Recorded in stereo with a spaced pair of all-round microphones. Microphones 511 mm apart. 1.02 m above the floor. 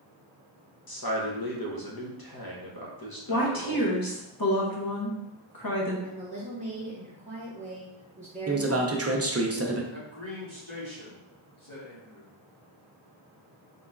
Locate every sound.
0.9 s a man speaking: 45° left (ahead or behind), 0.8 m
3.3 s a woman speaking: 45° left (ahead or behind), 0.9 m
6.0 s a woman speaking: 15° right (ahead or behind), 1.1 m
8.5 s a man speaking: 30° right (ahead or behind), 0.5 m
9.9 s a man speaking: 75° left (ahead or behind), 1.9 m